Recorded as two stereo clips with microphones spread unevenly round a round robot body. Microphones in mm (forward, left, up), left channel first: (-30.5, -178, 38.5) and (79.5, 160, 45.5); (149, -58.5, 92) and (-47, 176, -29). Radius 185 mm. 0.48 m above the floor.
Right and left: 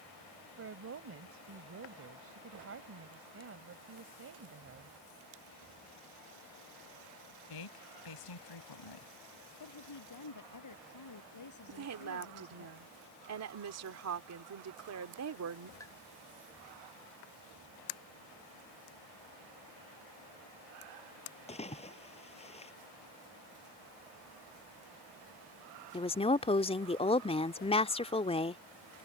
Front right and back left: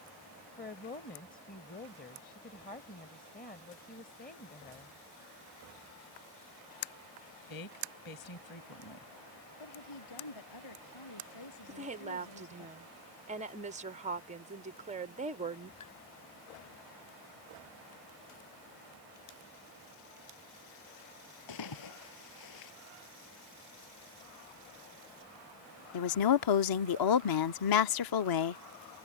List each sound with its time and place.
0.6 s a woman speaking: 20° left
7.5 s a woman speaking: 90° right
9.6 s a woman speaking: 70° right
11.7 s a woman speaking: 100° left
15.8 s tapping: 25° right
21.5 s a splash: 35° right
25.9 s a woman speaking: 40° right